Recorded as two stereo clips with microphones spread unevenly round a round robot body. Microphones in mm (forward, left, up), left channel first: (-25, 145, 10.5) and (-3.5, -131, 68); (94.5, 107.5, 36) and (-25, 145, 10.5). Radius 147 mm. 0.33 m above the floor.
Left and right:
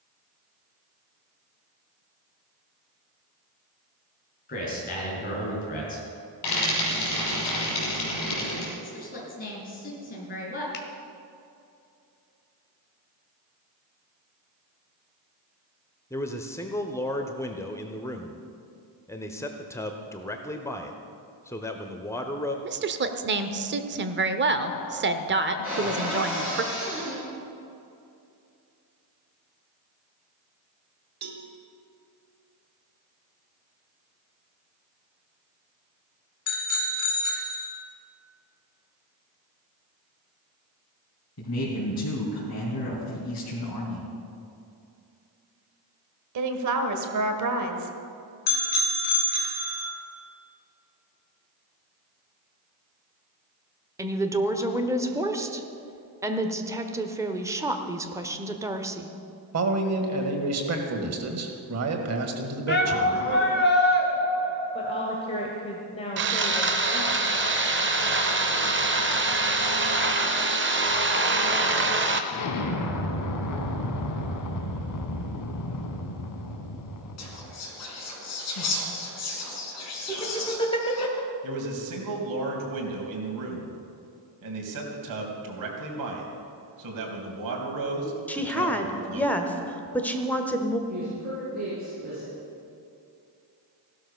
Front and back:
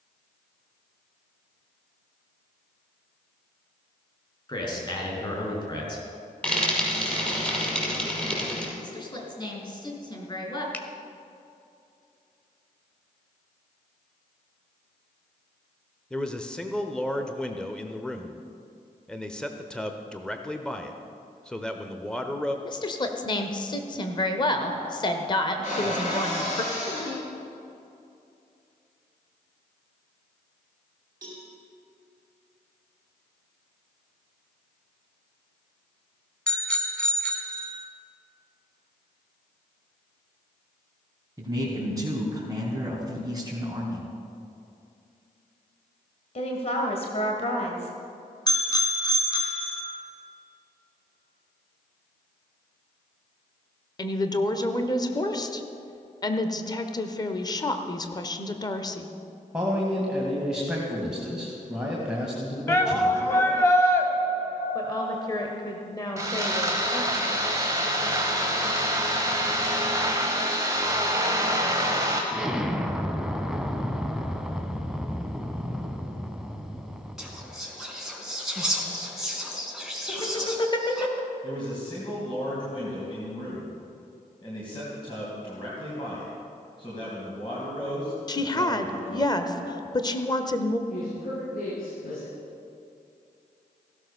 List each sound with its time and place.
4.5 s a man speaking: 40° left, 5 m
6.4 s frying: 65° left, 6 m
8.8 s a woman speaking: 40° left, 4 m
10.7 s a finger snap: 65° left, 1.6 m
16.1 s a man speaking: 90° left, 0.9 m
22.6 s a woman speaking: 55° right, 1.0 m
25.6 s a cupboard door: 5° left, 5 m
31.2 s a cowbell: 140° right, 2 m
36.5 s a bicycle bell: 65° left, 2 m
41.4 s a man speaking: 105° left, 3.5 m
46.4 s a woman speaking: 70° right, 1.6 m
48.5 s a bicycle bell: 40° left, 2.5 m
54.0 s a woman speaking: 10° left, 1.1 m
59.5 s a man speaking: 120° right, 2.0 m
62.7 s a shout: 55° left, 3 m
64.8 s a woman speaking: 45° left, 1.7 m
66.2 s sawing: 140° right, 0.9 m
72.3 s an explosion: 80° left, 1.4 m
77.2 s whispering: 80° left, 4.5 m
80.1 s laughter: 35° left, 2 m
81.4 s a man speaking: 85° right, 3 m
88.3 s a woman speaking: 35° left, 1.0 m
90.9 s a woman speaking: 25° right, 6.5 m